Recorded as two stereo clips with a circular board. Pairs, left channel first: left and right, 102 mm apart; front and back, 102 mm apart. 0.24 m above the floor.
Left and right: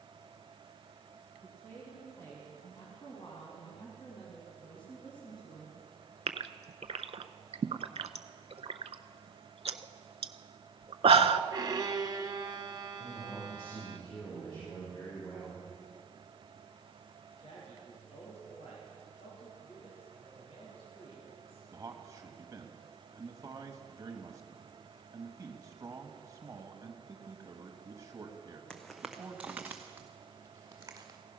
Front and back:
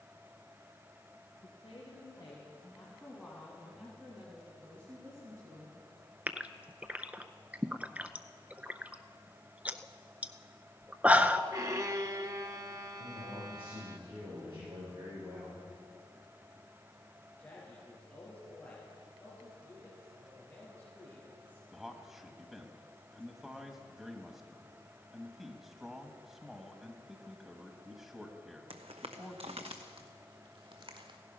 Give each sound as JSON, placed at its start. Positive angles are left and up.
{"t": 1.4, "sound": "a woman speaking", "azimuth_deg": 25, "distance_m": 2.5}
{"t": 6.3, "sound": "a gasp", "azimuth_deg": -105, "distance_m": 0.5}
{"t": 11.5, "sound": "a violin", "azimuth_deg": -130, "distance_m": 0.7}
{"t": 13.0, "sound": "a man speaking", "azimuth_deg": 130, "distance_m": 5.5}
{"t": 17.4, "sound": "a man speaking", "azimuth_deg": 75, "distance_m": 5.0}
{"t": 21.7, "sound": "a man speaking", "azimuth_deg": -95, "distance_m": 1.1}
{"t": 28.7, "sound": "footsteps", "azimuth_deg": 170, "distance_m": 0.9}